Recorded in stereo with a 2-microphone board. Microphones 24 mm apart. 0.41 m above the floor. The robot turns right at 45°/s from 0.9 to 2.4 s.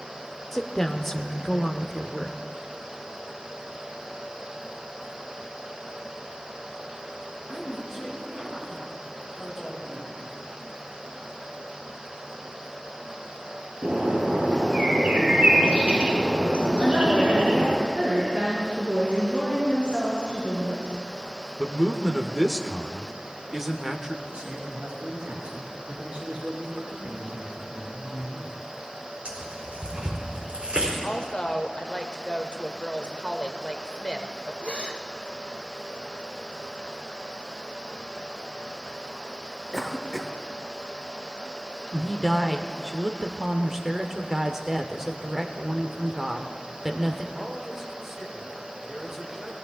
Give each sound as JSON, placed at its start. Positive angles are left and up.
{"t": 0.5, "sound": "a woman speaking", "side_deg": 20, "distance_m": 0.8}
{"t": 7.5, "sound": "a woman speaking", "side_deg": -15, "distance_m": 5.0}
{"t": 13.8, "sound": "a bird", "side_deg": -60, "distance_m": 4.5}
{"t": 16.8, "sound": "a woman speaking", "side_deg": -55, "distance_m": 4.5}
{"t": 21.6, "sound": "a man speaking", "side_deg": -20, "distance_m": 0.9}
{"t": 24.3, "sound": "a man speaking", "side_deg": -60, "distance_m": 3.5}
{"t": 29.2, "sound": "tearing paper", "side_deg": -60, "distance_m": 4.0}
{"t": 31.0, "sound": "a woman speaking", "side_deg": 45, "distance_m": 1.1}
{"t": 34.6, "sound": "a gasp", "side_deg": 65, "distance_m": 1.3}
{"t": 39.7, "sound": "a cough", "side_deg": 10, "distance_m": 0.9}
{"t": 41.9, "sound": "a woman speaking", "side_deg": -20, "distance_m": 0.8}
{"t": 47.3, "sound": "a man speaking", "side_deg": -20, "distance_m": 1.6}